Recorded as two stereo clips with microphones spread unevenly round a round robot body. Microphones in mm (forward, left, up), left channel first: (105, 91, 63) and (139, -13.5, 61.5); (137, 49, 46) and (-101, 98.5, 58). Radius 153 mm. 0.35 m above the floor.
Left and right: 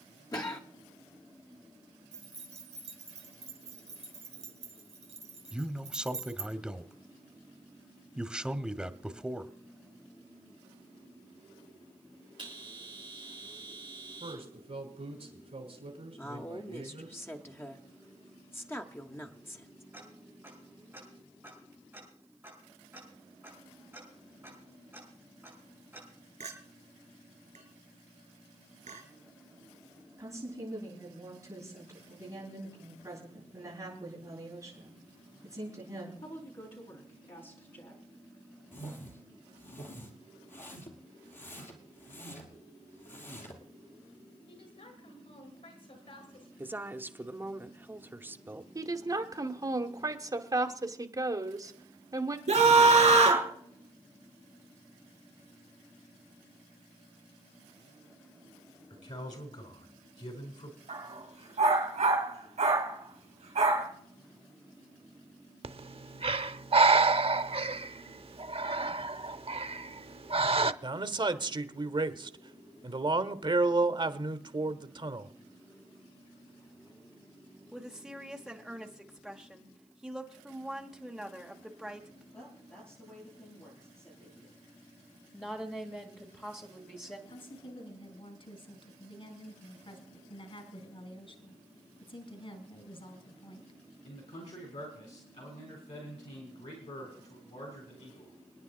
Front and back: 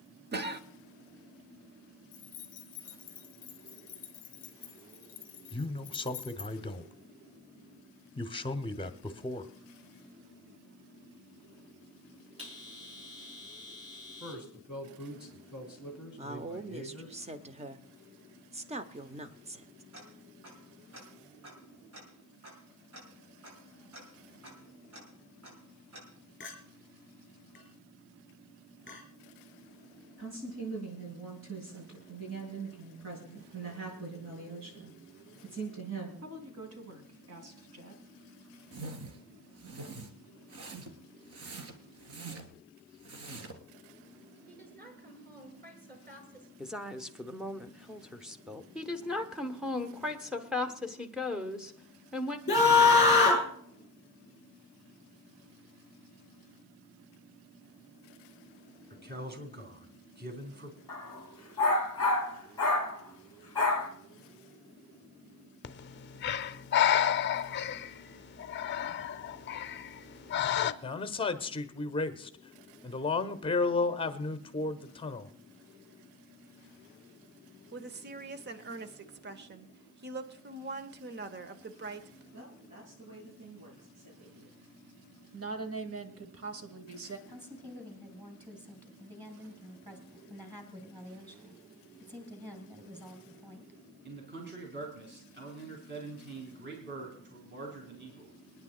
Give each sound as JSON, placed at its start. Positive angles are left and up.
{"t": 0.3, "sound": "a cough", "azimuth_deg": 145, "distance_m": 1.6}
{"t": 2.1, "sound": "keys jangling", "azimuth_deg": -85, "distance_m": 3.5}
{"t": 5.5, "sound": "a man speaking", "azimuth_deg": 0, "distance_m": 1.1}
{"t": 12.4, "sound": "a bell", "azimuth_deg": -120, "distance_m": 6.0}
{"t": 14.2, "sound": "a man speaking", "azimuth_deg": -105, "distance_m": 4.5}
{"t": 16.2, "sound": "a woman speaking", "azimuth_deg": 145, "distance_m": 0.9}
{"t": 19.9, "sound": "ticking", "azimuth_deg": -155, "distance_m": 7.0}
{"t": 26.4, "sound": "a clink", "azimuth_deg": -75, "distance_m": 4.0}
{"t": 30.2, "sound": "a woman speaking", "azimuth_deg": -145, "distance_m": 6.5}
{"t": 36.2, "sound": "a woman speaking", "azimuth_deg": 155, "distance_m": 4.0}
{"t": 38.7, "sound": "a whoosh", "azimuth_deg": 145, "distance_m": 2.5}
{"t": 44.5, "sound": "a woman speaking", "azimuth_deg": 120, "distance_m": 7.0}
{"t": 46.6, "sound": "a woman speaking", "azimuth_deg": -100, "distance_m": 1.0}
{"t": 48.8, "sound": "a woman speaking", "azimuth_deg": -100, "distance_m": 1.5}
{"t": 52.5, "sound": "a scream", "azimuth_deg": -80, "distance_m": 5.0}
{"t": 58.9, "sound": "a man speaking", "azimuth_deg": 120, "distance_m": 3.5}
{"t": 60.9, "sound": "a dog barking", "azimuth_deg": -90, "distance_m": 5.0}
{"t": 65.6, "sound": "breathing", "azimuth_deg": -45, "distance_m": 0.6}
{"t": 70.8, "sound": "a man speaking", "azimuth_deg": -70, "distance_m": 1.1}
{"t": 77.7, "sound": "a woman speaking", "azimuth_deg": -160, "distance_m": 1.1}
{"t": 82.3, "sound": "a woman speaking", "azimuth_deg": 170, "distance_m": 8.0}
{"t": 85.3, "sound": "a woman speaking", "azimuth_deg": 180, "distance_m": 2.5}
{"t": 87.3, "sound": "a woman speaking", "azimuth_deg": 95, "distance_m": 3.0}
{"t": 94.0, "sound": "a man speaking", "azimuth_deg": 125, "distance_m": 3.5}